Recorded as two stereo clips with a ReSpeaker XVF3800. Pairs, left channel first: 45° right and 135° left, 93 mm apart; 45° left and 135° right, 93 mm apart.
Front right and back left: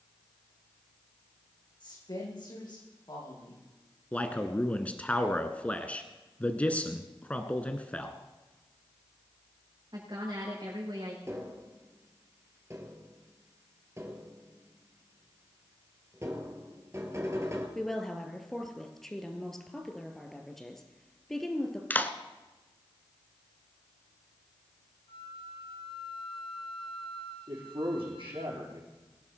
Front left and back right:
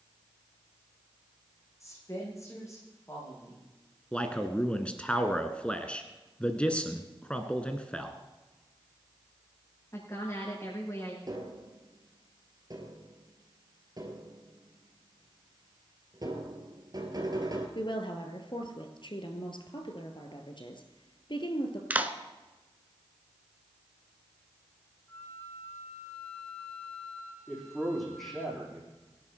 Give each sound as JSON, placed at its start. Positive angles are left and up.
{"t": 1.8, "sound": "a woman speaking", "azimuth_deg": -10, "distance_m": 7.5}
{"t": 4.1, "sound": "a man speaking", "azimuth_deg": -5, "distance_m": 1.0}
{"t": 9.9, "sound": "a woman speaking", "azimuth_deg": 100, "distance_m": 7.5}
{"t": 11.3, "sound": "tapping", "azimuth_deg": -170, "distance_m": 2.5}
{"t": 17.8, "sound": "a woman speaking", "azimuth_deg": 40, "distance_m": 2.0}
{"t": 21.9, "sound": "a clap", "azimuth_deg": -85, "distance_m": 0.9}
{"t": 25.1, "sound": "a flute", "azimuth_deg": -25, "distance_m": 2.0}
{"t": 27.5, "sound": "a man speaking", "azimuth_deg": 135, "distance_m": 6.0}